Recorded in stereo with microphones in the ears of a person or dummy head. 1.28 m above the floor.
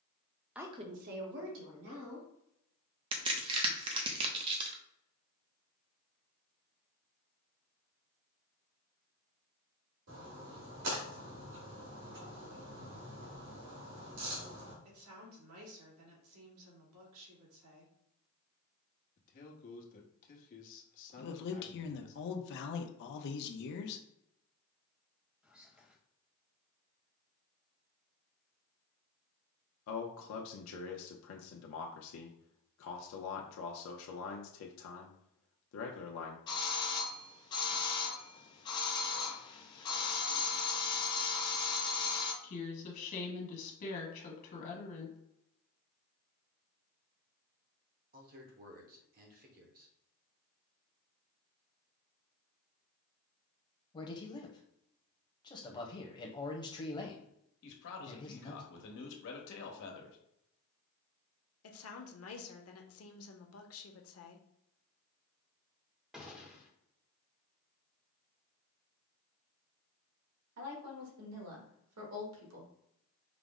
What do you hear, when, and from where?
0.6 s a woman speaking: 5° right (ahead or behind), 0.7 m; by 2.3 s 80° right, 2.5 m
3.1 s a crack: 25° right (ahead or behind), 0.6 m
10.1 s a splash: 70° right (ahead or behind), 2 m
14.8 s a woman speaking: 80° right, 1.7 m
19.2 s a man speaking: 45° left (ahead or behind), 1.1 m
21.2 s a man speaking: 65° left (ahead or behind), 0.6 m
25.4 s whispering: 5° right (ahead or behind), 1.0 m
29.9 s a man speaking: 80° left, 0.6 m
36.5 s a doorbell: 30° left (ahead or behind), 0.8 m
42.4 s a woman speaking: 50° left (ahead or behind), 1.6 m
48.1 s a man speaking: 45° right (ahead or behind), 0.7 m
53.9 s a man speaking: 15° left (ahead or behind), 0.7 m
57.6 s a man speaking: 75° left (ahead or behind), 1.2 m
61.6 s a woman speaking: 70° left (ahead or behind), 0.9 m
66.1 s a gunshot: centre (ahead or behind), 0.8 m
70.6 s a woman speaking: 85° right, 1.5 m